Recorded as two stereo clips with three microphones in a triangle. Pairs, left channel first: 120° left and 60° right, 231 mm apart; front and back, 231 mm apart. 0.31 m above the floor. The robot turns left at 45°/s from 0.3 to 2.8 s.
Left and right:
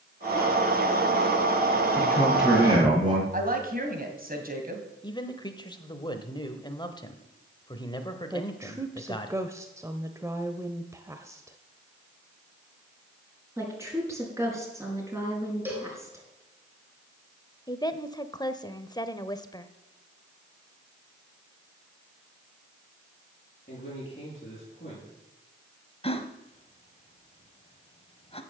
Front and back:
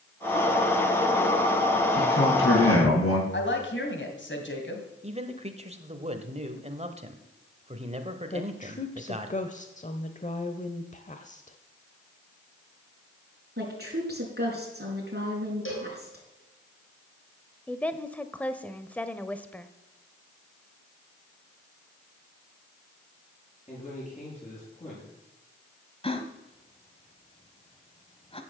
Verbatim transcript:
He helped her in on one. I like hearing it, said Jacob. Even the creatures of the wood knew and loved him, for he never heard like anything troops that God... of ghosts on the dry wind passed. Like troops of ghosts on the dry wind passed. He bent his head closer and said in a whisper, And when he came to this point,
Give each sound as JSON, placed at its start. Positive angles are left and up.
{"t": 2.0, "sound": "a man speaking", "azimuth_deg": 45, "distance_m": 5.5}
{"t": 3.3, "sound": "a woman speaking", "azimuth_deg": -15, "distance_m": 2.5}
{"t": 5.0, "sound": "a man speaking", "azimuth_deg": 165, "distance_m": 1.2}
{"t": 8.3, "sound": "a woman speaking", "azimuth_deg": 5, "distance_m": 1.0}
{"t": 13.6, "sound": "a woman speaking", "azimuth_deg": -135, "distance_m": 4.5}
{"t": 15.7, "sound": "a cowbell", "azimuth_deg": 20, "distance_m": 4.0}
{"t": 17.7, "sound": "a woman speaking", "azimuth_deg": 75, "distance_m": 0.9}
{"t": 23.7, "sound": "a man speaking", "azimuth_deg": 60, "distance_m": 7.0}
{"t": 26.0, "sound": "a gasp", "azimuth_deg": 60, "distance_m": 1.3}